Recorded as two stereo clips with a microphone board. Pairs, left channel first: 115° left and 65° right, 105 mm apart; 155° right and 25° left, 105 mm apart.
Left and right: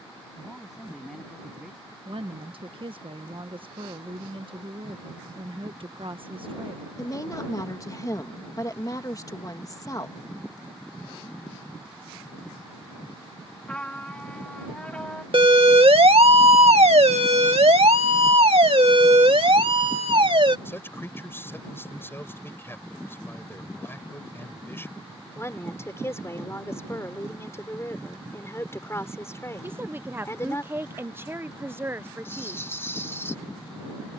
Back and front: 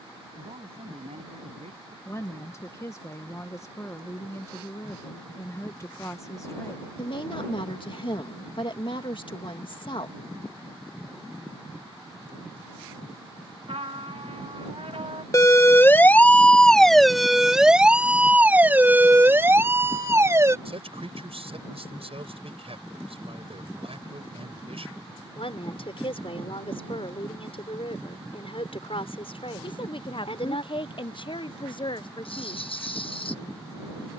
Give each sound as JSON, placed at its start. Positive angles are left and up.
{"t": 0.3, "sound": "a man speaking", "azimuth_deg": 25}
{"t": 2.0, "sound": "a woman speaking", "azimuth_deg": -95}
{"t": 7.0, "sound": "a woman speaking", "azimuth_deg": 165}
{"t": 13.7, "sound": "a trumpet", "azimuth_deg": 35}
{"t": 15.3, "sound": "a siren", "azimuth_deg": -100}
{"t": 20.6, "sound": "a man speaking", "azimuth_deg": 45}
{"t": 25.4, "sound": "a woman speaking", "azimuth_deg": 175}
{"t": 29.6, "sound": "a woman speaking", "azimuth_deg": -135}
{"t": 32.2, "sound": "a rattle", "azimuth_deg": 180}